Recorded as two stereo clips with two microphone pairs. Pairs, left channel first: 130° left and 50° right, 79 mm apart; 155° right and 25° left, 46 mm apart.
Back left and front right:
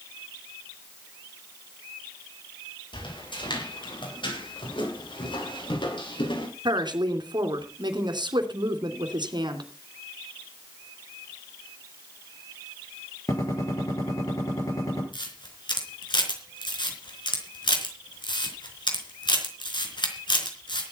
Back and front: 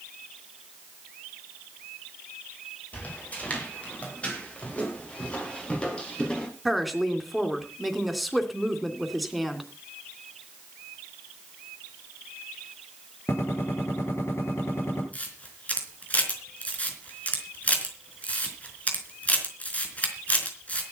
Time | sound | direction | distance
2.9 | footsteps | 145° left | 7 m
6.7 | a woman speaking | 65° right | 2.5 m
13.3 | a gunshot | 175° left | 7 m
15.1 | a camera shutter | 145° left | 4 m